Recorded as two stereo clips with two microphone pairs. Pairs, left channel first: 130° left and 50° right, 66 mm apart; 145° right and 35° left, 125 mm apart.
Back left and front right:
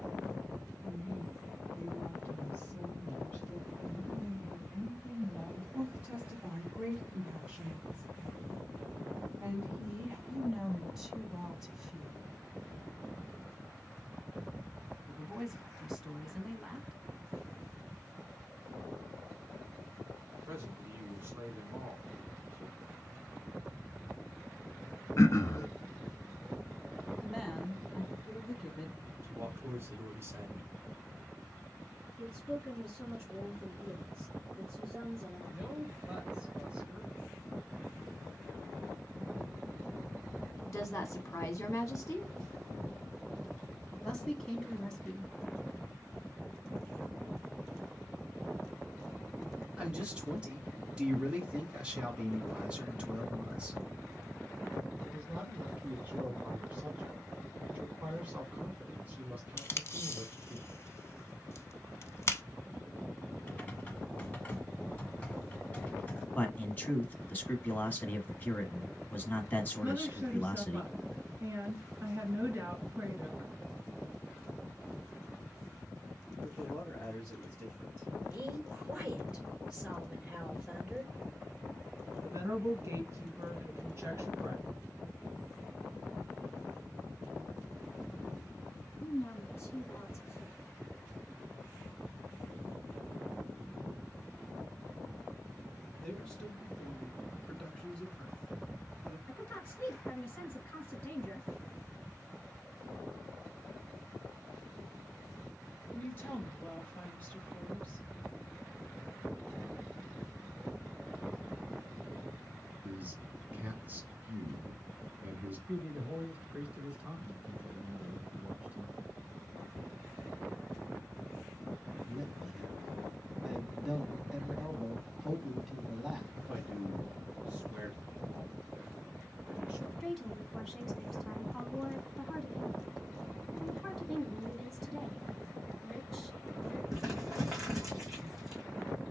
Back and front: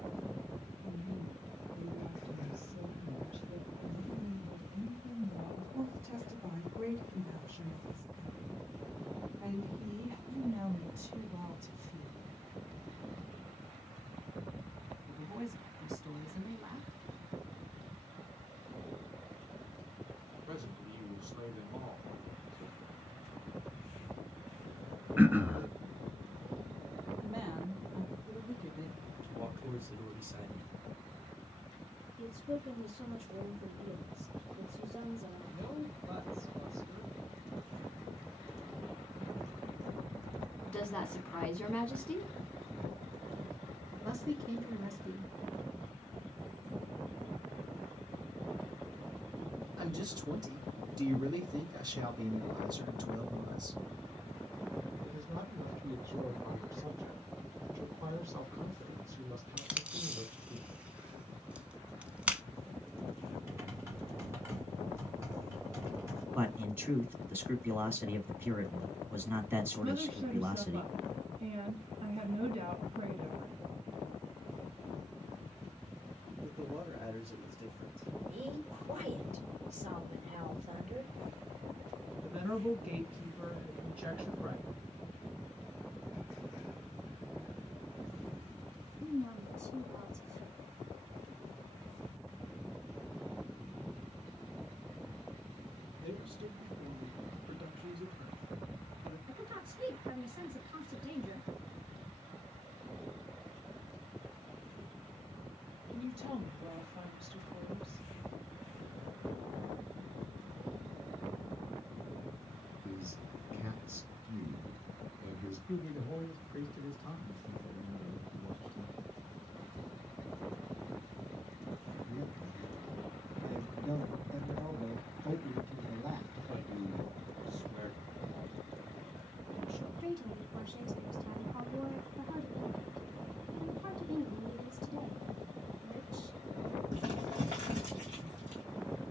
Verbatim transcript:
Quindi they loved him so much that they didn't want anything more. Both testified great compassion of his pain. And he, having known it too well to fear. The boys got these stories and they laughed at them. Presently he would slay them all. The man at the foot of the gibbet. She walked towards the door beside me. He had spoken with so much warmth and feelings that Susanza... No fuss, Buster. Does that surprise your Majesty? Leslie came to her rescue. I'm just twenty. Do you really think I shall be any wiser in twelve months? It is not enough to be absorbed by your subject. To acquire self-confidence, you must constantly enrich people. But in truth, the scrupulosity of the Puritan was not that sort Mother of scrupulosity. Up, and I have no doubt prayed over. With the water adders, it was different. Be quiet, Solomon Howell thundered. The venerable gatekeeper had conjectured right. You know me too well to fear. There stood before me productions of earth. Of I could not sleep, having a sense of constant danger. Can you tell me where I'll find Mister Forbes? His cat's mew, and his... He would be the holiest priest of his time, he said one day as he watched him. Let me have it. I don't, at her elbow, hoping to get a laugh. If I do, swear to me. Are you sure? Drayton before Shakespeare's time called Warwick the heart of England. And the heart of England it is today. Rich, rich...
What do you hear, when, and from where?
0.8 s a woman speaking: 65° left, 2.5 m
5.8 s a woman speaking: 10° right, 1.7 m
10.3 s a woman speaking: 25° left, 1.1 m
15.1 s a woman speaking: 30° left, 1.1 m
20.5 s a man speaking: 5° right, 2 m
25.2 s throat clearing: 105° left, 0.6 m
27.2 s a woman speaking: 40° left, 1.3 m
29.2 s a man speaking: 30° right, 1.4 m
32.2 s a woman speaking: 35° left, 3 m
35.5 s a woman speaking: 10° left, 1.2 m
40.7 s a woman speaking: 130° left, 1.4 m
43.9 s a woman speaking: 60° left, 1.8 m
49.8 s a man speaking: 10° left, 1.7 m
55.0 s a man speaking: 5° right, 1.6 m
59.6 s tape being pulled: 110° left, 0.6 m
63.5 s typing on a keyboard: 80° left, 1.7 m
66.3 s a man speaking: 90° left, 1.1 m
69.8 s a woman speaking: 5° left, 3 m
76.4 s a man speaking: 50° left, 2.5 m
78.3 s a woman speaking: 20° left, 3.5 m
82.2 s a woman speaking: 45° right, 2 m
89.0 s a woman speaking: 90° left, 2 m
96.0 s a man speaking: 50° left, 2.5 m
99.3 s a woman speaking: 70° left, 2.5 m
105.9 s a woman speaking: 65° left, 2.5 m
112.8 s a man speaking: 20° right, 1.4 m
115.7 s a man speaking: 90° right, 1.0 m
122.0 s a man speaking: 30° left, 1.1 m
126.3 s a man speaking: 20° left, 3 m
130.0 s a woman speaking: 45° left, 1.6 m
136.9 s crumpling: 30° left, 2.5 m